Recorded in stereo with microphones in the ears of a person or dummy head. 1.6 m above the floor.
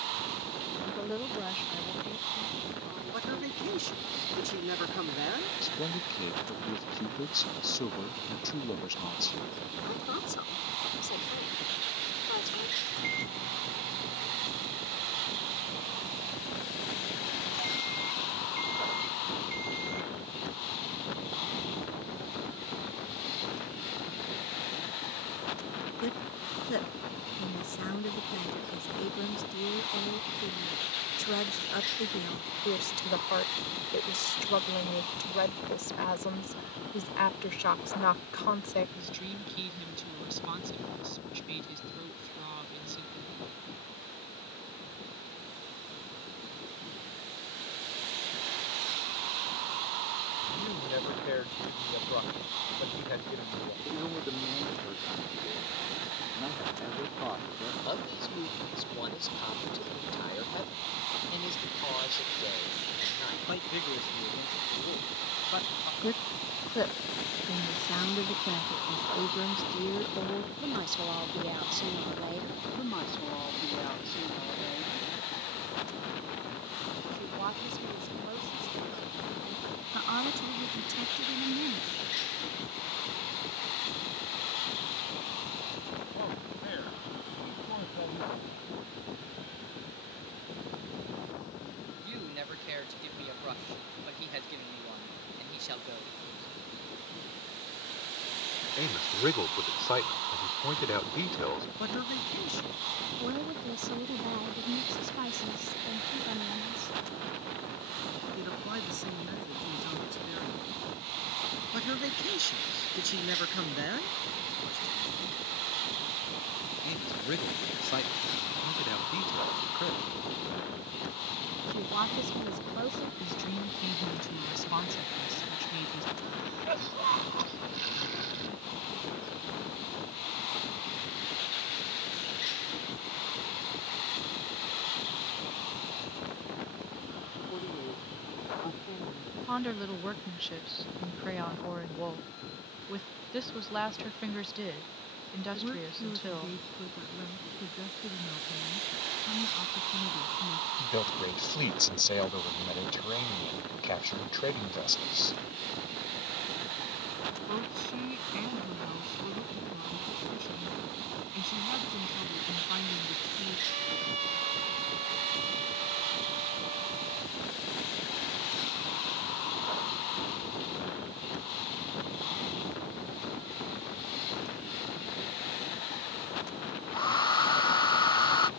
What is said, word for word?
With a little brush, I will paint you on On your vacation? Would she never come then? Splendid cake topped with cupids, silver, and true lovers' hearts. I thought so. So pretty. That's right. Clip, clip, came the sound of the planter as Abram's dear old figure trudged up the hill. Pierced to the heart, it was struggling with dreadful spasms, whose aftershocks knocked Conseil. His dream keyed him to a responsiveness which made his throat throb in sympathy. You never cared to give me a brush when he had given you one. They only demanded her time of day at once, and I have ever thought that there... Of these movements, one is common to the entire heaven, and is the cause of day and night. Fight vigorously against the wolf, but... Clip, clip, came the sound of the planter as Abram's dear old... The mice will all be out sooner or later. The mice will all be out sooner or later. She watches me as close as ever, and for the auditor will detect it in a minute. Oh, there. You poor fellow. You never cared to give me a brush, but he has given me one, and he shall go to use it. Amos wriggled with excitement as he pointed out details. But her vacations. Well, with this, a little bag of mixed spices and two onions. He'd applied the same method to his own experiment. But her vacations? Did she never come then? Questioned Ned. Amos wriggled with excitement as he pointed out details to Crip. She watches me as close as... His dream keyed him to a responsiveness which made his... forty-eight. A family. Ponder little workmanships in crayon or in wool. With this was last her fingers did, industrious until... The work she was engaged with at length suggested in Milton some opportunity to make... He built great fleets and sailed over the Mediterranean, capturing trading vessels. Both she and her house were looked upon with suspicion, and she had some trouble in finding the true...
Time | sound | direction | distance
0.9 | a woman speaking | 5° left (ahead or behind) | ?
3.1 | a man speaking | 80° right | ?
5.6 | a man speaking | 20° left (ahead or behind) | ?
9.8 | a woman speaking | 70° left (ahead or behind) | ?
12.9 | a microwave | 60° right (ahead or behind) | ?
26.0 | a woman speaking | 75° left (ahead or behind) | ?
32.5 | a woman speaking | 60° left (ahead or behind) | ?
39.0 | a woman speaking | 35° right (ahead or behind) | ?
50.5 | a man speaking | 70° left (ahead or behind) | ?
53.9 | a man speaking | centre (ahead or behind) | ?
57.9 | a man speaking | 25° left (ahead or behind) | ?
63.5 | a man speaking | 65° left (ahead or behind) | ?
66.0 | a woman speaking | 25° left (ahead or behind) | ?
70.6 | a woman speaking | 30° right (ahead or behind) | ?
72.8 | a woman speaking | 30° left (ahead or behind) | ?
77.1 | a woman speaking | 50° right (ahead or behind) | ?
79.9 | a woman speaking | 60° right (ahead or behind) | ?
86.1 | a man speaking | 85° left | ?
92.0 | a man speaking | 60° right (ahead or behind) | ?
98.8 | a man speaking | 25° left (ahead or behind) | ?
101.8 | a man speaking | 70° left (ahead or behind) | ?
103.2 | a woman speaking | 55° right (ahead or behind) | ?
108.4 | a man speaking | 65° right (ahead or behind) | ?
111.7 | a man speaking | 60° right (ahead or behind) | ?
116.8 | a man speaking | 65° left (ahead or behind) | ?
121.7 | a woman speaking | 85° right | ?
123.2 | a woman speaking | 85° left | ?
126.2 | a cough | 50° right (ahead or behind) | ?
137.5 | a woman speaking | 35° left (ahead or behind) | ?
139.3 | a woman speaking | centre (ahead or behind) | ?
145.5 | a woman speaking | 5° left (ahead or behind) | ?
150.8 | a man speaking | 25° left (ahead or behind) | ?
157.5 | a woman speaking | 50° right (ahead or behind) | ?
163.7 | a trumpet | 40° right (ahead or behind) | ?
176.9 | a hair dryer | 30° left (ahead or behind) | ?